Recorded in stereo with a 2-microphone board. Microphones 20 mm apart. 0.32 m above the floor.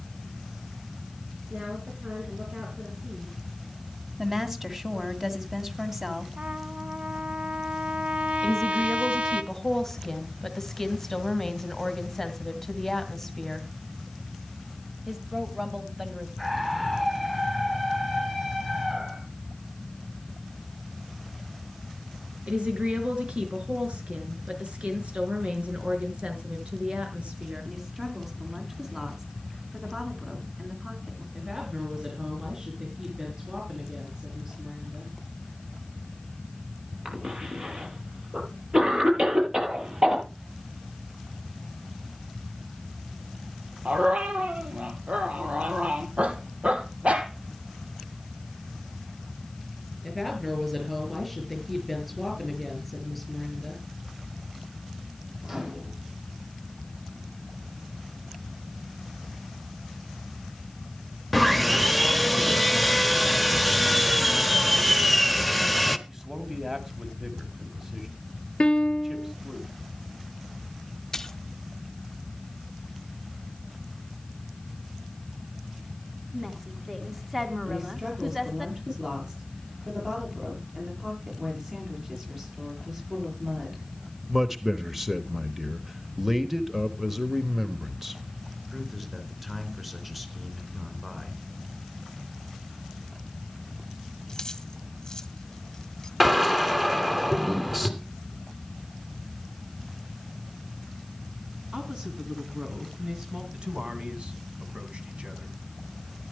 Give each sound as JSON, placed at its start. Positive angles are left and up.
{"t": 1.5, "sound": "a woman speaking", "side_deg": -60, "distance_m": 4.0}
{"t": 4.2, "sound": "a woman speaking", "side_deg": -15, "distance_m": 2.0}
{"t": 6.4, "sound": "a trumpet", "side_deg": -70, "distance_m": 0.9}
{"t": 8.4, "sound": "a woman speaking", "side_deg": 15, "distance_m": 2.0}
{"t": 15.1, "sound": "a woman speaking", "side_deg": -20, "distance_m": 1.5}
{"t": 16.4, "sound": "a scream", "side_deg": -5, "distance_m": 4.5}
{"t": 22.5, "sound": "a woman speaking", "side_deg": -70, "distance_m": 4.5}
{"t": 27.6, "sound": "a woman speaking", "side_deg": -25, "distance_m": 4.0}
{"t": 31.3, "sound": "a woman speaking", "side_deg": -35, "distance_m": 4.5}
{"t": 37.0, "sound": "a cough", "side_deg": -45, "distance_m": 9.0}
{"t": 43.9, "sound": "a dog barking", "side_deg": -90, "distance_m": 2.5}
{"t": 50.0, "sound": "a woman speaking", "side_deg": 0, "distance_m": 6.0}
{"t": 55.4, "sound": "a microwave", "side_deg": -30, "distance_m": 10.0}
{"t": 61.3, "sound": "sawing", "side_deg": 0, "distance_m": 1.0}
{"t": 66.1, "sound": "a man speaking", "side_deg": -20, "distance_m": 2.5}
{"t": 68.6, "sound": "a piano", "side_deg": 50, "distance_m": 0.5}
{"t": 71.1, "sound": "a splash", "side_deg": 20, "distance_m": 0.9}
{"t": 76.3, "sound": "a woman speaking", "side_deg": -10, "distance_m": 3.0}
{"t": 77.7, "sound": "a woman speaking", "side_deg": -30, "distance_m": 8.0}
{"t": 84.3, "sound": "a man speaking", "side_deg": -15, "distance_m": 1.0}
{"t": 88.7, "sound": "a man speaking", "side_deg": -10, "distance_m": 3.0}
{"t": 94.3, "sound": "keys jangling", "side_deg": 30, "distance_m": 1.2}
{"t": 96.2, "sound": "a drill", "side_deg": -10, "distance_m": 2.0}
{"t": 101.7, "sound": "a woman speaking", "side_deg": -40, "distance_m": 3.0}
{"t": 103.5, "sound": "a man speaking", "side_deg": -60, "distance_m": 3.0}